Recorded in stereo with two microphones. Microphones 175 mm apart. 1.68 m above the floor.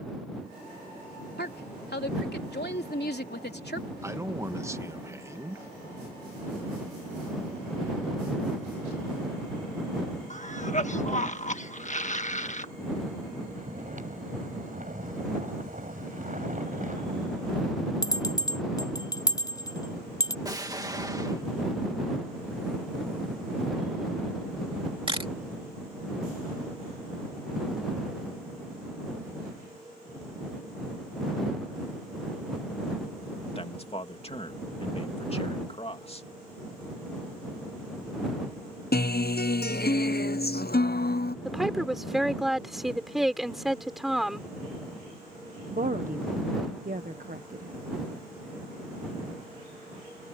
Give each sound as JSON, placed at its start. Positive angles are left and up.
{"t": 1.4, "sound": "a woman speaking", "side_deg": 80}
{"t": 4.0, "sound": "a man speaking", "side_deg": -15}
{"t": 10.3, "sound": "a cough", "side_deg": 45}
{"t": 13.4, "sound": "snoring", "side_deg": -50}
{"t": 18.0, "sound": "a bell", "side_deg": 20}
{"t": 20.4, "sound": "an explosion", "side_deg": -20}
{"t": 25.1, "sound": "a camera shutter", "side_deg": -30}
{"t": 33.5, "sound": "a man speaking", "side_deg": 35}
{"t": 38.9, "sound": "a guitar", "side_deg": 70}
{"t": 41.5, "sound": "a woman speaking", "side_deg": 0}
{"t": 45.7, "sound": "a woman speaking", "side_deg": -55}